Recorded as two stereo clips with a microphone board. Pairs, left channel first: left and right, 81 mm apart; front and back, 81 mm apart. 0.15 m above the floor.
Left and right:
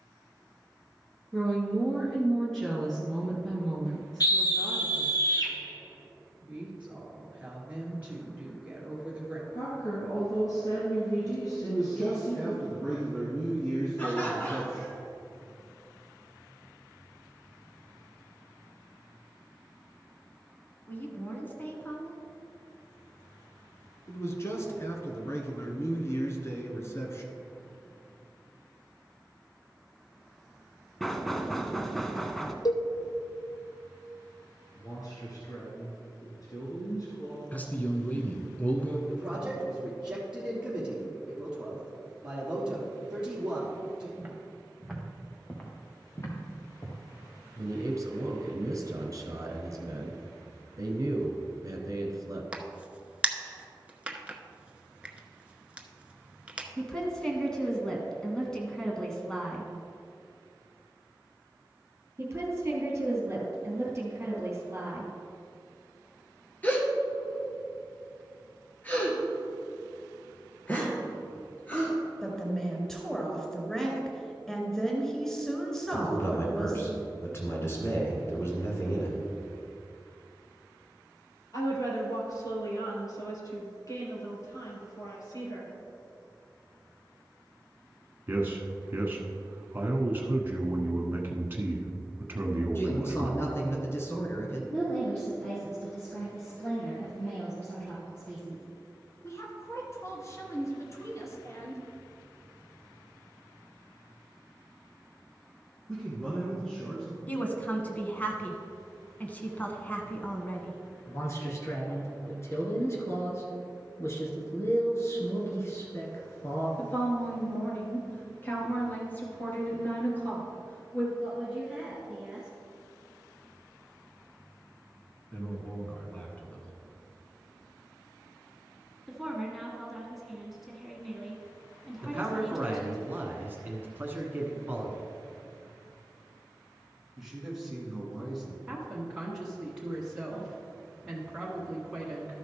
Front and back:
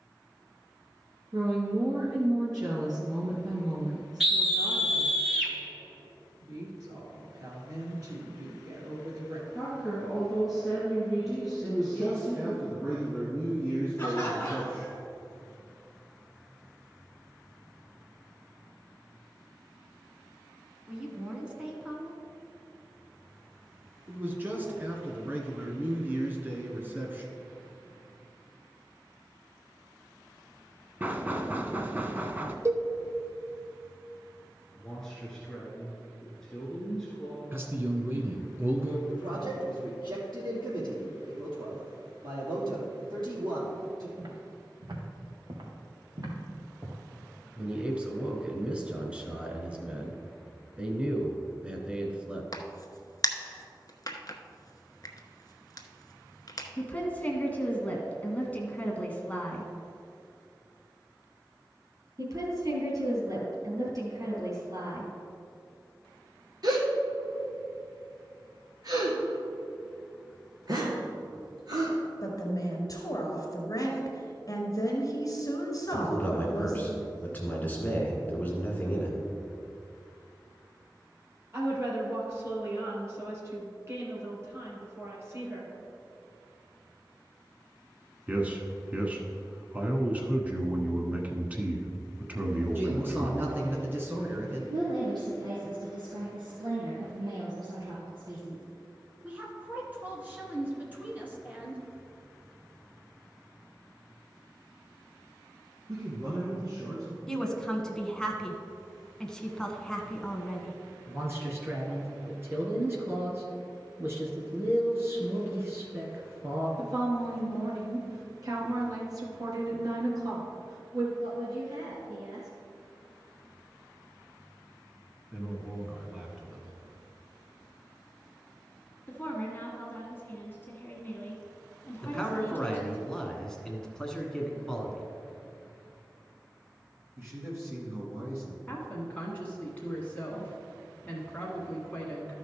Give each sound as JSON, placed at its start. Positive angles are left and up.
{"t": 1.3, "sound": "a woman speaking", "azimuth_deg": 175, "distance_m": 2.5}
{"t": 4.2, "sound": "a scream", "azimuth_deg": 95, "distance_m": 2.5}
{"t": 6.4, "sound": "a woman speaking", "azimuth_deg": -160, "distance_m": 3.0}
{"t": 9.5, "sound": "a woman speaking", "azimuth_deg": 90, "distance_m": 2.0}
{"t": 11.6, "sound": "a man speaking", "azimuth_deg": 130, "distance_m": 3.0}
{"t": 14.0, "sound": "laughter", "azimuth_deg": 40, "distance_m": 1.4}
{"t": 20.9, "sound": "a woman speaking", "azimuth_deg": 115, "distance_m": 1.5}
{"t": 24.1, "sound": "a man speaking", "azimuth_deg": 125, "distance_m": 1.5}
{"t": 31.0, "sound": "knocking", "azimuth_deg": 170, "distance_m": 0.7}
{"t": 32.6, "sound": "a cowbell", "azimuth_deg": 125, "distance_m": 1.0}
{"t": 34.7, "sound": "a man speaking", "azimuth_deg": 80, "distance_m": 1.8}
{"t": 37.5, "sound": "a man speaking", "azimuth_deg": 145, "distance_m": 1.2}
{"t": 39.1, "sound": "a man speaking", "azimuth_deg": -165, "distance_m": 2.5}
{"t": 44.2, "sound": "footsteps", "azimuth_deg": -160, "distance_m": 2.5}
{"t": 47.6, "sound": "a man speaking", "azimuth_deg": -110, "distance_m": 1.5}
{"t": 52.5, "sound": "a crack", "azimuth_deg": -20, "distance_m": 0.8}
{"t": 56.8, "sound": "a woman speaking", "azimuth_deg": 25, "distance_m": 1.5}
{"t": 62.2, "sound": "a woman speaking", "azimuth_deg": -145, "distance_m": 3.0}
{"t": 66.6, "sound": "a gasp", "azimuth_deg": 155, "distance_m": 2.5}
{"t": 72.2, "sound": "a woman speaking", "azimuth_deg": 10, "distance_m": 1.8}
{"t": 75.9, "sound": "a man speaking", "azimuth_deg": 55, "distance_m": 2.0}
{"t": 81.5, "sound": "a woman speaking", "azimuth_deg": 130, "distance_m": 3.0}
{"t": 88.3, "sound": "a man speaking", "azimuth_deg": -125, "distance_m": 1.3}
{"t": 92.8, "sound": "a man speaking", "azimuth_deg": 130, "distance_m": 1.9}
{"t": 94.7, "sound": "a woman speaking", "azimuth_deg": 155, "distance_m": 2.5}
{"t": 99.2, "sound": "a woman speaking", "azimuth_deg": 120, "distance_m": 1.8}
{"t": 105.9, "sound": "a man speaking", "azimuth_deg": 165, "distance_m": 2.0}
{"t": 107.3, "sound": "a woman speaking", "azimuth_deg": 70, "distance_m": 1.1}
{"t": 111.1, "sound": "a man speaking", "azimuth_deg": 130, "distance_m": 2.5}
{"t": 116.8, "sound": "a woman speaking", "azimuth_deg": 155, "distance_m": 3.0}
{"t": 121.2, "sound": "a woman speaking", "azimuth_deg": -165, "distance_m": 1.6}
{"t": 125.3, "sound": "a man speaking", "azimuth_deg": 120, "distance_m": 1.6}
{"t": 129.1, "sound": "a woman speaking", "azimuth_deg": -5, "distance_m": 1.8}
{"t": 132.0, "sound": "a man speaking", "azimuth_deg": -70, "distance_m": 1.2}
{"t": 137.2, "sound": "a man speaking", "azimuth_deg": -175, "distance_m": 1.7}
{"t": 138.7, "sound": "a woman speaking", "azimuth_deg": -15, "distance_m": 1.6}